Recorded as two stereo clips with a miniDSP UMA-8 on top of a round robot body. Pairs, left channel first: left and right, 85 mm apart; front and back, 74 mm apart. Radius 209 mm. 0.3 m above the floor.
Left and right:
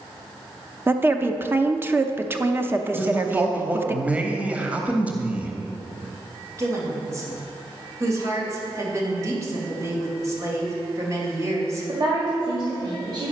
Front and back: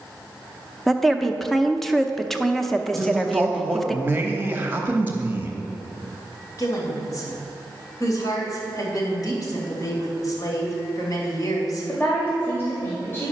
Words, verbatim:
Let there be plain truth between us at this interview. What if the... may happen to me? Dylan, whose hearts had been in deep sympathy with the slave for many years. The Vatican seems to think that she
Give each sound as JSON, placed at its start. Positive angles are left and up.
{"t": 0.9, "sound": "a woman speaking", "azimuth_deg": -80, "distance_m": 1.0}
{"t": 2.9, "sound": "a man speaking", "azimuth_deg": -150, "distance_m": 1.3}
{"t": 6.6, "sound": "a woman speaking", "azimuth_deg": -35, "distance_m": 3.0}
{"t": 11.9, "sound": "a woman speaking", "azimuth_deg": -55, "distance_m": 2.5}